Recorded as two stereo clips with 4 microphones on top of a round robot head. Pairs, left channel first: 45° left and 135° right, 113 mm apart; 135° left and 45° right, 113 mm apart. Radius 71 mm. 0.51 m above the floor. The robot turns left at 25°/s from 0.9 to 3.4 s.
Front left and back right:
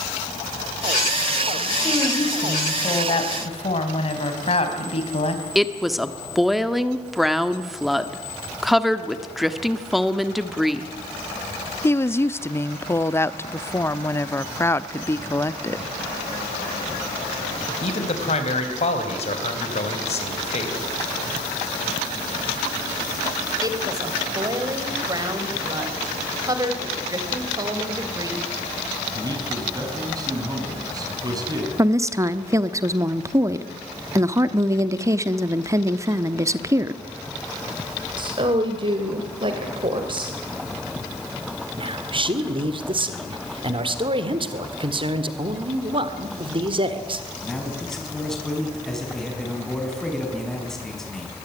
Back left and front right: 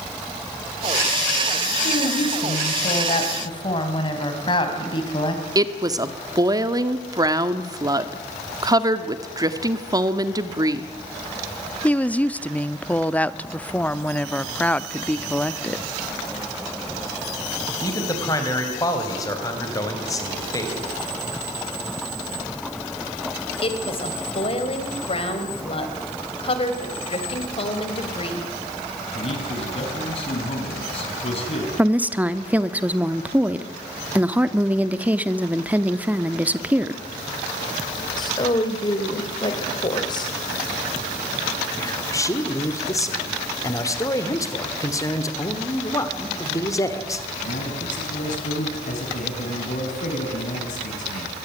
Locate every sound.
1.8 s a woman speaking: 125° left, 3.5 m; by 5.4 s 85° left, 3.5 m
5.5 s a woman speaking: 45° right, 1.4 m
11.8 s a woman speaking: 75° left, 0.7 m
17.8 s a man speaking: 75° left, 3.5 m
23.6 s a woman speaking: 170° left, 3.5 m
29.1 s a man speaking: 170° left, 5 m
31.8 s a woman speaking: 110° right, 1.0 m
38.2 s a woman speaking: 175° right, 2.5 m
41.8 s a man speaking: 170° right, 1.6 m
47.4 s a man speaking: 135° left, 5 m